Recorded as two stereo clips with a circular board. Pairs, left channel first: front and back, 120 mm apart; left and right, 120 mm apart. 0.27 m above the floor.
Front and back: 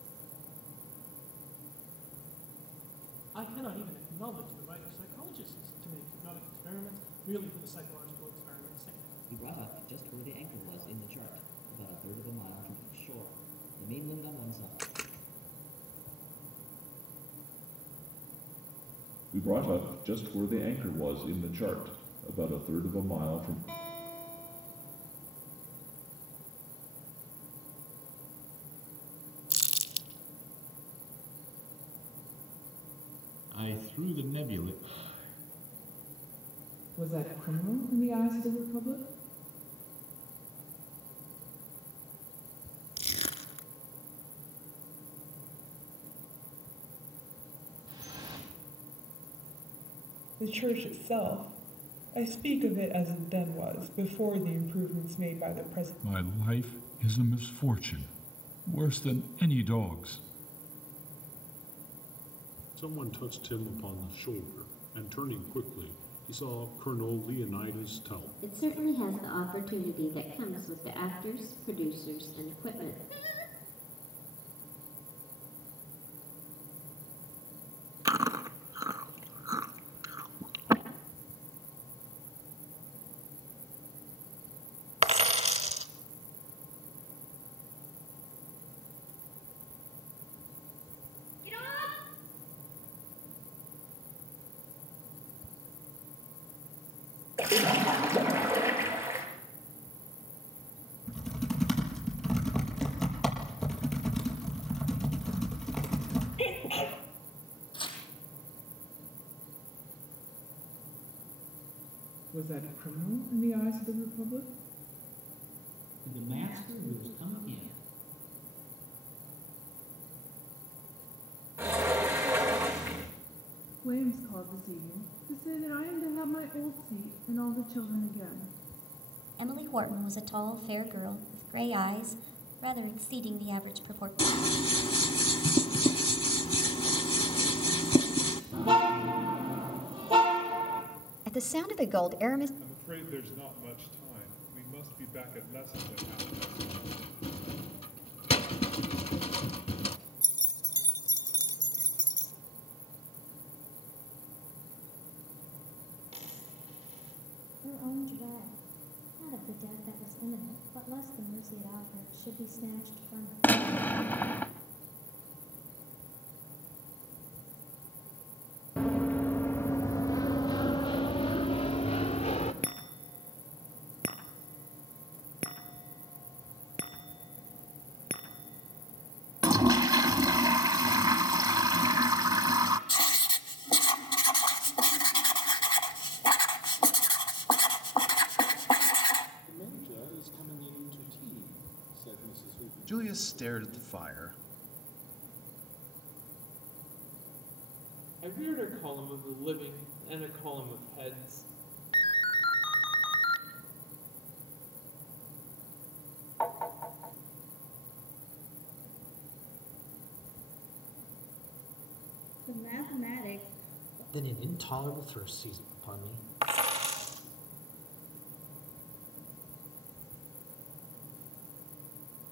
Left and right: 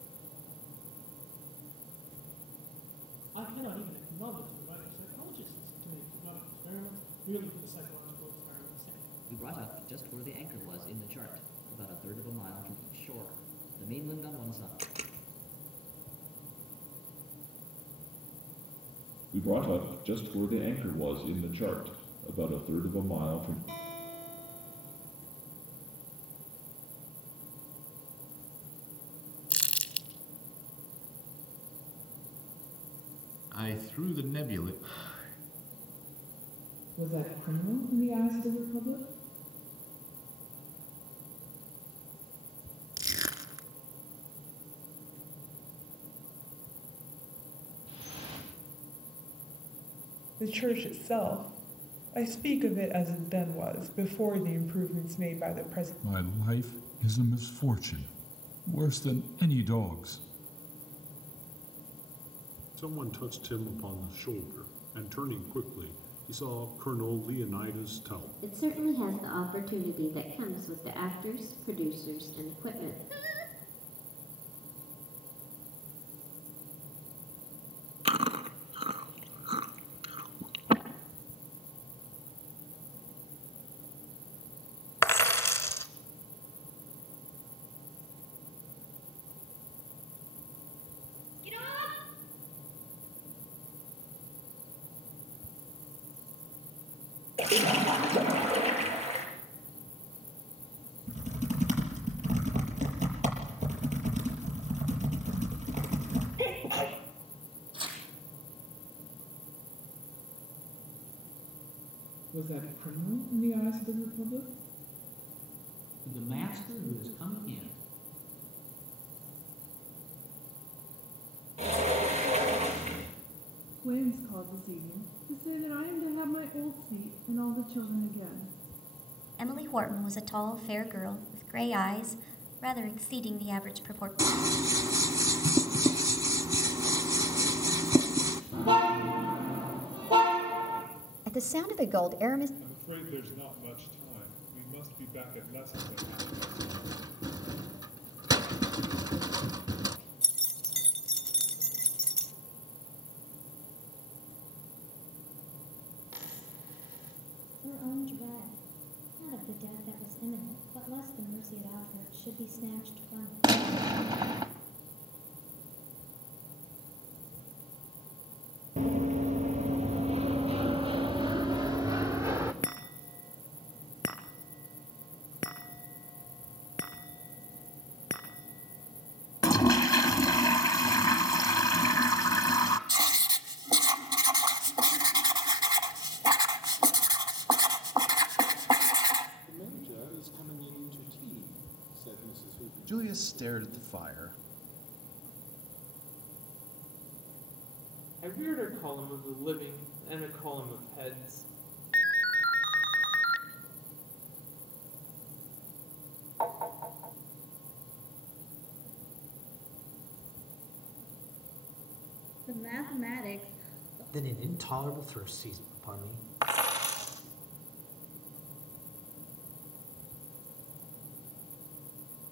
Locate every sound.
3.3 s a man speaking: 90° right, 8.5 m
9.3 s a man speaking: 5° right, 5.5 m
14.8 s a camera shutter: 95° right, 1.7 m
19.3 s a man speaking: 125° right, 3.5 m
23.7 s a guitar: 80° right, 7.5 m
29.5 s crumpling: 15° left, 0.9 m
33.5 s a man speaking: 175° left, 3.5 m
34.8 s whispering: 175° right, 3 m
37.0 s a woman speaking: 90° right, 7.5 m
43.0 s crushing: 30° right, 1.3 m
47.9 s dripping: 130° right, 9.5 m
50.4 s a woman speaking: 175° right, 4.5 m
56.0 s a man speaking: 70° left, 1.0 m
62.8 s a man speaking: 30° right, 2.5 m
68.4 s a woman speaking: 40° right, 3.5 m
73.1 s singing: 25° right, 2.0 m
78.0 s chewing: 125° right, 0.9 m
85.0 s a dropped coin: 160° left, 1.0 m
91.4 s a shout: 70° right, 5.5 m
97.4 s a splash: 120° right, 5.5 m
101.1 s typing on a keyboard: 90° right, 5.5 m
106.4 s a sneeze: 30° right, 6 m
107.7 s tearing paper: 45° right, 6 m
112.3 s a woman speaking: 110° right, 4 m
116.0 s a man speaking: straight behind, 7.5 m
121.6 s a sliding door: 115° right, 5 m
123.8 s a woman speaking: 50° right, 2.5 m
129.4 s a woman speaking: 175° left, 1.9 m
134.2 s scissors: 30° right, 1.2 m
138.5 s a car horn: 140° right, 4.5 m
141.3 s a woman speaking: 85° right, 1.0 m
142.6 s a man speaking: 105° right, 5.5 m
145.7 s a rattle: 30° right, 0.5 m
150.2 s keys jangling: 10° left, 0.9 m
156.1 s a dropped coin: 160° right, 6 m
157.6 s a woman speaking: 120° right, 7 m
163.4 s a gunshot: 65° right, 1.4 m
168.8 s running footsteps: 85° right, 2.5 m; by 172.5 s 20° right, 2.5 m
172.6 s a chime: 155° left, 1.8 m
179.4 s a toilet flushing: 140° left, 1.1 m
182.9 s writing: 40° right, 1.1 m
189.5 s a man speaking: 45° right, 9.5 m
192.9 s a man speaking: 90° right, 1.3 m
198.2 s a woman speaking: 155° right, 6.5 m
201.9 s a ringtone: 20° left, 1.2 m
206.4 s tapping: 65° right, 1.4 m
212.5 s a woman speaking: straight ahead, 5 m
214.1 s a man speaking: 25° right, 2.5 m
216.4 s a dropped coin: 145° right, 1.9 m